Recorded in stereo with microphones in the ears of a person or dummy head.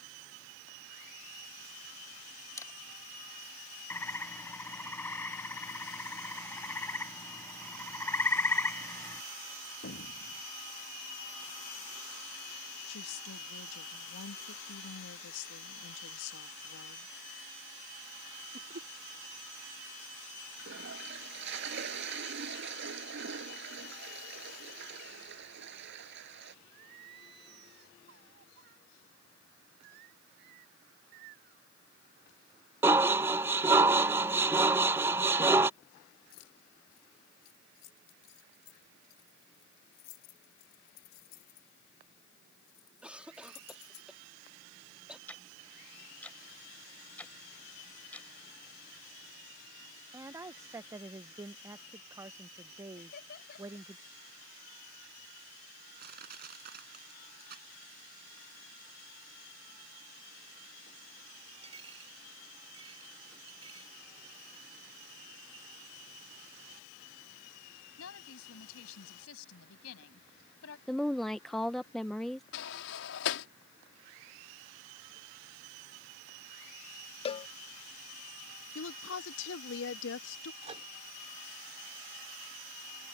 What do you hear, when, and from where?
2.6 s a camera shutter: 15° left (ahead or behind)
3.9 s a bird: 5° left (ahead or behind)
9.8 s an explosion: 65° left (ahead or behind)
12.9 s a woman speaking: 75° left (ahead or behind)
18.5 s laughter: 45° right (ahead or behind)
20.6 s a toilet flushing: 65° right (ahead or behind)
26.6 s singing: 60° right (ahead or behind)
32.8 s dishes clattering: 10° right (ahead or behind)
36.3 s keys jangling: 80° left
43.0 s a cough: 5° right (ahead or behind)
45.3 s ticking: 5° left (ahead or behind)
50.1 s a woman speaking: 20° right (ahead or behind)
53.0 s laughter: 55° left (ahead or behind)
56.0 s crushing: 55° right (ahead or behind)
61.6 s a dropped coin: 35° right (ahead or behind)
68.0 s a woman speaking: 85° left
70.9 s a woman speaking: 5° left (ahead or behind)
72.5 s a sliding door: 75° left (ahead or behind)
77.2 s a cowbell: 30° left (ahead or behind)
78.8 s a woman speaking: 70° left (ahead or behind)
80.6 s a microwave: 35° right (ahead or behind)